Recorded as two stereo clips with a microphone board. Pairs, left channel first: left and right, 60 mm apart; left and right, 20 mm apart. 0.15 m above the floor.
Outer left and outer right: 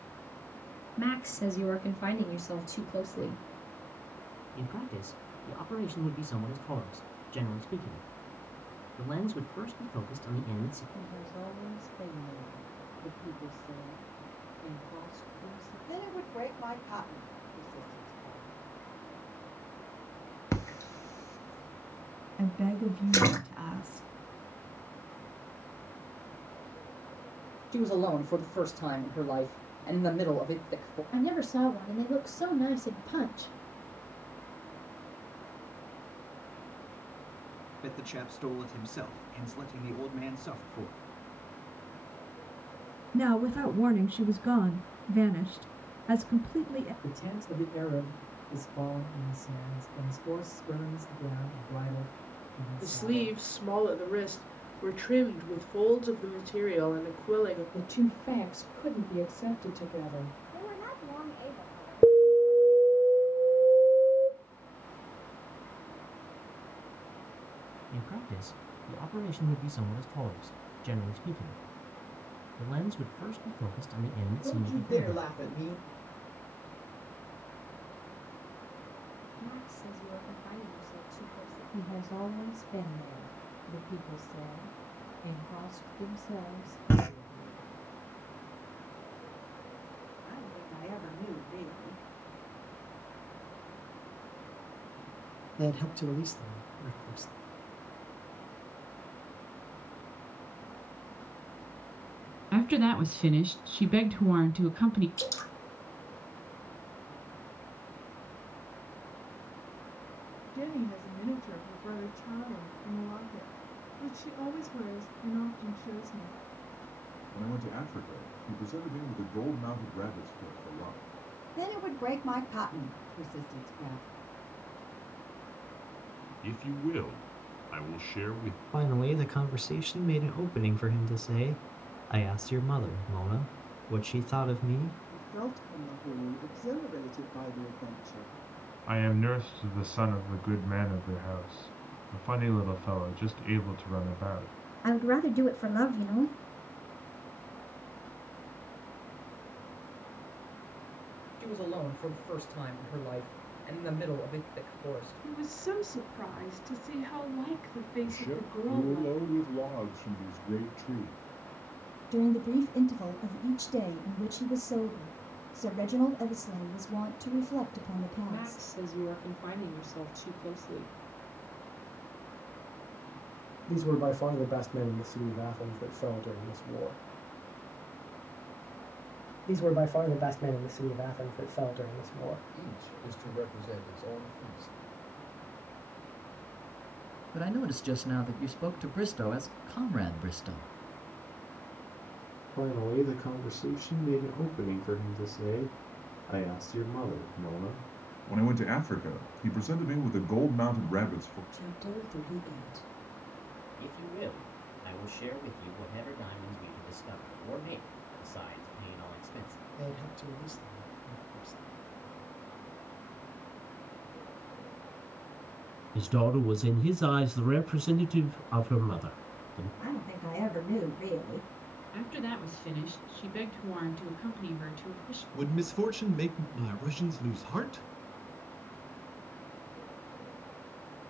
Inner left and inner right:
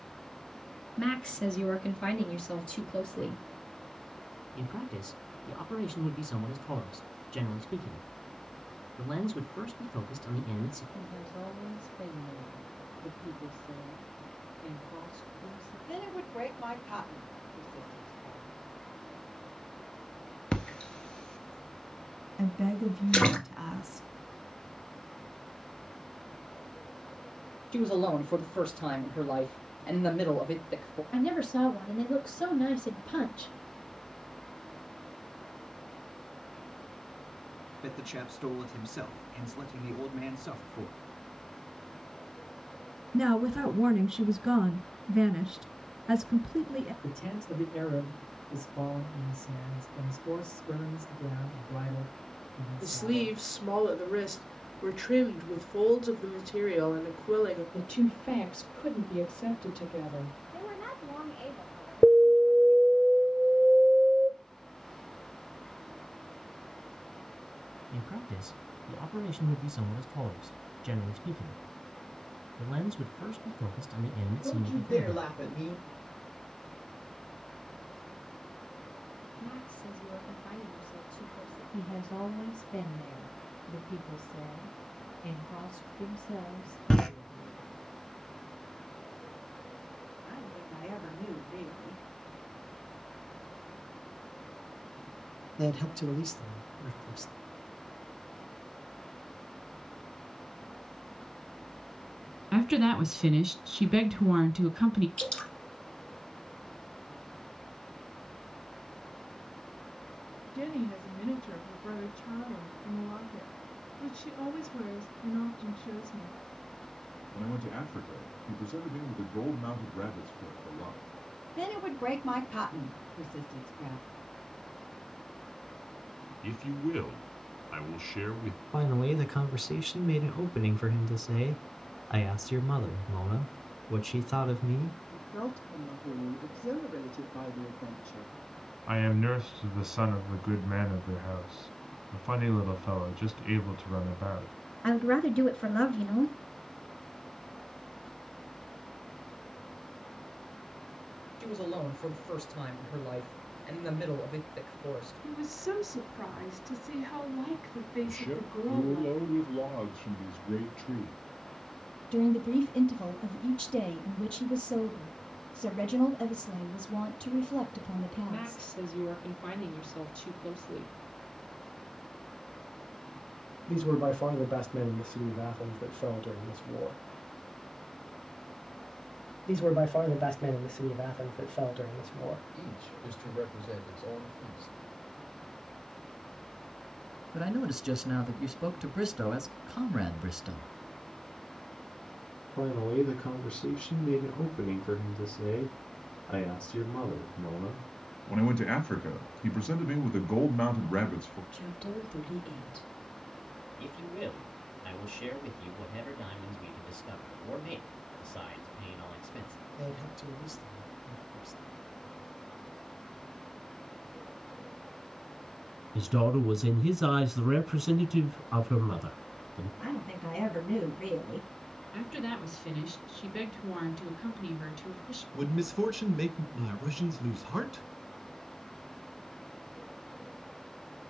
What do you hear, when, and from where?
1.0 s a woman speaking: 40° left (ahead or behind), 2 m; by 3.4 s 65° left (ahead or behind), 3.5 m
4.5 s a man speaking: 30° left (ahead or behind), 1.7 m
10.9 s a woman speaking: 75° left (ahead or behind), 5 m
15.9 s a woman speaking: 65° left (ahead or behind), 3.5 m
20.5 s a splash: 55° left (ahead or behind), 1.1 m
22.4 s a woman speaking: 20° right (ahead or behind), 1.5 m
27.7 s a man speaking: 70° left (ahead or behind), 3.5 m
31.1 s a woman speaking: 70° left (ahead or behind), 4.5 m
37.8 s a man speaking: 15° left (ahead or behind), 1.2 m
43.1 s a woman speaking: 25° right (ahead or behind), 1.4 m
47.0 s a man speaking: 60° left (ahead or behind), 4 m
52.8 s a woman speaking: 20° left (ahead or behind), 2 m
57.7 s a woman speaking: 55° left (ahead or behind), 3.5 m
60.5 s a woman speaking: 65° left (ahead or behind), 3 m
62.0 s an alarm: 5° right (ahead or behind), 0.8 m
67.9 s a man speaking: 15° right (ahead or behind), 1.0 m
74.4 s a man speaking: 45° left (ahead or behind), 3 m
79.4 s a woman speaking: 70° left (ahead or behind), 5.5 m
81.7 s a woman speaking: 70° left (ahead or behind), 3 m
86.9 s a door slam: 40° left (ahead or behind), 1.1 m
90.2 s a woman speaking: 45° left (ahead or behind), 2.5 m
95.6 s a man speaking: 25° left (ahead or behind), 1.3 m
102.5 s a woman speaking: 20° right (ahead or behind), 1.3 m
105.2 s dripping: 65° left (ahead or behind), 2.5 m
110.5 s a woman speaking: 55° left (ahead or behind), 2.5 m
117.3 s a man speaking: 70° left (ahead or behind), 4.5 m
121.6 s a woman speaking: 65° left (ahead or behind), 3.5 m
126.4 s a man speaking: 25° left (ahead or behind), 1.1 m
128.7 s a man speaking: 10° left (ahead or behind), 1.1 m
135.1 s a woman speaking: 75° left (ahead or behind), 4.5 m
138.9 s a man speaking: 20° right (ahead or behind), 1.1 m
144.8 s a woman speaking: 50° left (ahead or behind), 1.7 m
151.4 s a man speaking: 30° left (ahead or behind), 2.5 m
155.2 s a woman speaking: 5° left (ahead or behind), 2 m
158.0 s a man speaking: 55° left (ahead or behind), 2 m
162.1 s a woman speaking: 70° left (ahead or behind), 3.5 m
168.3 s a woman speaking: 65° left (ahead or behind), 3 m
173.7 s a man speaking: 70° left (ahead or behind), 3 m
179.5 s a man speaking: 50° left (ahead or behind), 2.5 m
182.5 s a man speaking: 75° left (ahead or behind), 6 m
187.3 s a man speaking: 15° right (ahead or behind), 1.3 m
192.6 s a man speaking: 60° left (ahead or behind), 5 m
198.3 s a man speaking: 55° left (ahead or behind), 1.9 m
201.5 s a woman speaking: 65° left (ahead or behind), 3.5 m
203.8 s a man speaking: 50° left (ahead or behind), 3 m
209.8 s a man speaking: 10° left (ahead or behind), 2.0 m
215.9 s a man speaking: 10° right (ahead or behind), 1.5 m
219.8 s a woman speaking: 50° left (ahead or behind), 4 m
221.9 s a woman speaking: 25° left (ahead or behind), 2 m
225.3 s a man speaking: 5° right (ahead or behind), 1.3 m